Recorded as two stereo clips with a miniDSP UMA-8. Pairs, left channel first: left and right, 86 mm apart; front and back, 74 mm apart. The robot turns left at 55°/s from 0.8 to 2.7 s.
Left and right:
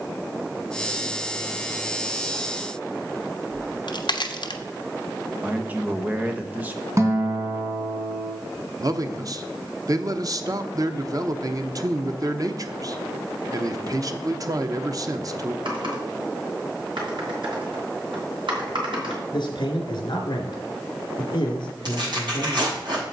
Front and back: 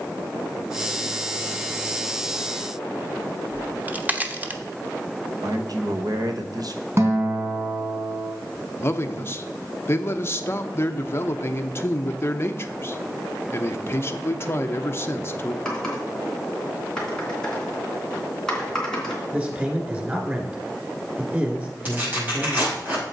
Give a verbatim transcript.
Aren't you aware that this... Loving us, they let us stop their developing in tune with their natures, and they've patiently tried ever since to... This payment is not rent. It is an indemnity.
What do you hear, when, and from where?
3.5 s a crack: 115° left, 0.9 m
5.4 s a man speaking: 160° right, 1.0 m
7.0 s a guitar: 135° right, 1.9 m
8.8 s a man speaking: 50° right, 0.8 m
15.7 s typing on a keyboard: 80° right, 3.5 m
19.3 s a man speaking: 115° left, 2.5 m
21.9 s tearing paper: 115° right, 6 m